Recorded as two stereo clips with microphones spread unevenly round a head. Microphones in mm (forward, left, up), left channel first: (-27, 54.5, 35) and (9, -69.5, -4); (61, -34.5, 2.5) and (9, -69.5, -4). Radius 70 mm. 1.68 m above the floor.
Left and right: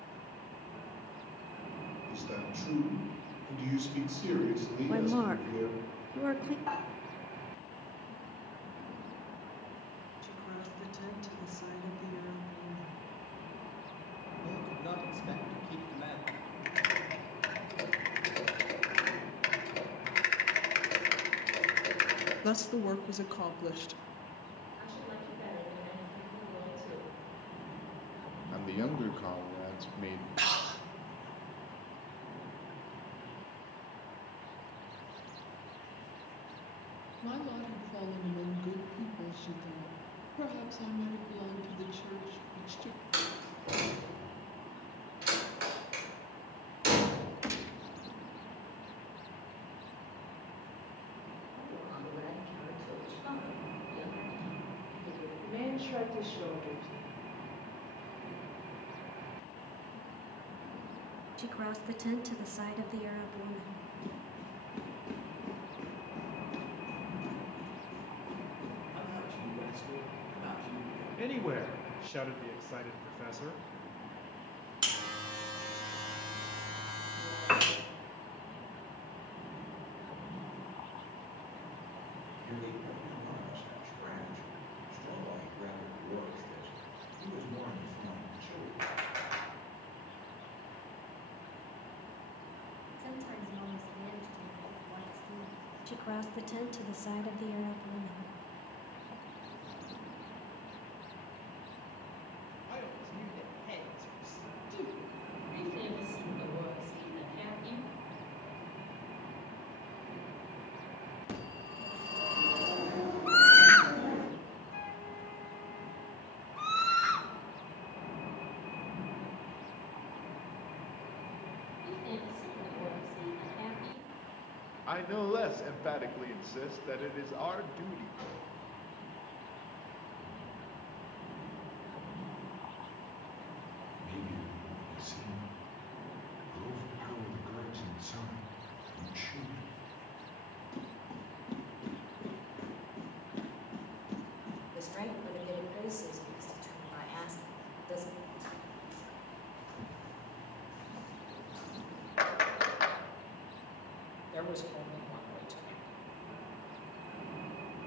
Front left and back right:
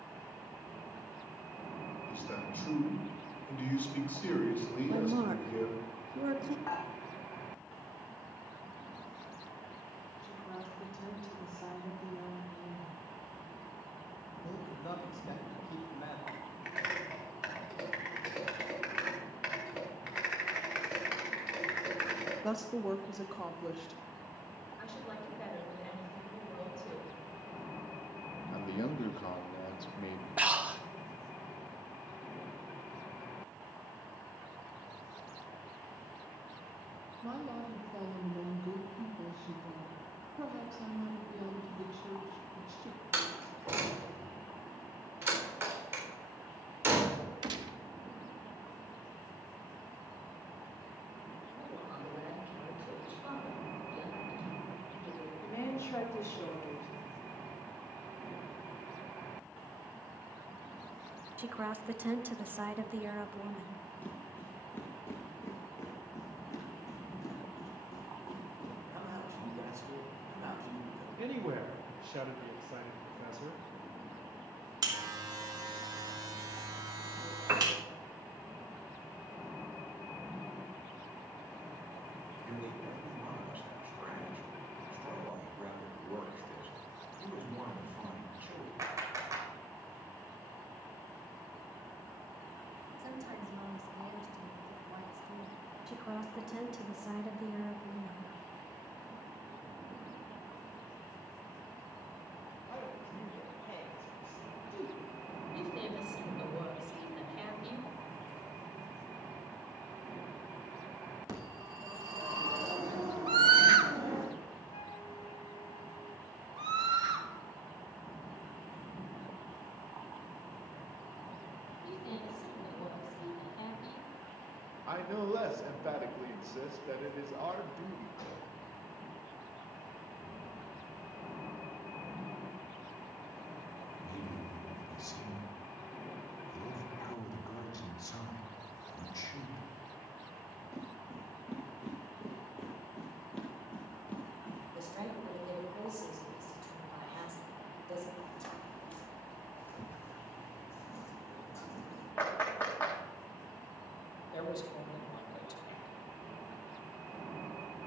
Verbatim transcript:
Is that true? And do you speak seriously? Why, Mark, you are clean. She crouched the tent to the side of the yard wall. They could not expect to keep the man. Thus the work was accomplished. I should like you better than anything in the world, too. And the younger comrades made my lot had fallen among good people, she thought. Perhaps I might have belonged to the church which took place. The man shrugged his shoulders. She crossed the tent to the side of the Arab woman. Come out, you rascal. Come out, you. Anywhere, shouted the excited professor. Nearly every one of us got scratched. Strawbody grabbed at Rourke's fist. He was more into fun than children. Sometimes Mom was obliged to take a quick white steam. She crossed the tent to the side of the Arab woman. I always knew that hags were stupid. You've never seen the worst either, have you? I no less emphatically insist that it is our duty. Maybe we won't be seen. We'll overpower the guards inside. Don't shoot. Was right, but a bit of criticism has determined our asset, doesn't it? There was only one way to make it.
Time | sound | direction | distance
2.1 | a man speaking | 30° right | 3 m
4.9 | a woman speaking | 155° right | 0.6 m
6.7 | dishes clattering | 5° right | 3.5 m
10.2 | a woman speaking | 120° left | 1.6 m
14.4 | a man speaking | 70° left | 1.2 m
16.3 | typing on a keyboard | 135° left | 1.2 m
22.4 | a woman speaking | 125° left | 0.6 m
24.8 | a woman speaking | 45° right | 2.5 m
28.5 | a man speaking | 50° left | 0.7 m
30.4 | breathing | 75° right | 0.9 m
37.2 | a woman speaking | 145° left | 1.2 m
43.1 | a door slam | 95° right | 4 m
47.4 | a gunshot | 145° right | 0.9 m
51.5 | a man speaking | 85° right | 3.5 m
55.4 | a woman speaking | 15° right | 1.4 m
61.4 | a woman speaking | 85° right | 0.8 m
64.0 | footsteps | 25° left | 1.8 m
68.9 | a man speaking | 105° right | 4 m
71.2 | a man speaking | 170° right | 0.7 m
74.8 | a buzzer | 135° right | 1.8 m
77.5 | a piano | straight behind | 1.2 m
82.4 | a man speaking | 85° right | 4.5 m
88.8 | a clap | 110° right | 4 m
93.0 | a woman speaking | 120° right | 1.7 m
95.9 | a woman speaking | 125° left | 1.0 m
102.7 | a woman speaking | 100° left | 1.2 m
105.5 | a woman speaking | 65° right | 5 m
111.3 | a phone ringing | 120° right | 3 m
113.3 | a scream | 175° right | 0.9 m
114.7 | a flute | 75° left | 0.9 m
116.6 | a scream | 165° right | 0.6 m
121.8 | a woman speaking | 35° left | 5 m
124.9 | a man speaking | 170° left | 0.8 m
128.2 | a drawer | 10° left | 4.5 m
130.1 | an explosion | 10° right | 2.0 m
134.0 | a man speaking | 15° left | 1.8 m
140.7 | footsteps | 150° left | 3 m
144.7 | a woman speaking | 175° right | 3 m
148.2 | footsteps | 45° right | 2.5 m
152.2 | a clap | 105° left | 1.6 m
154.3 | a man speaking | 45° left | 1.7 m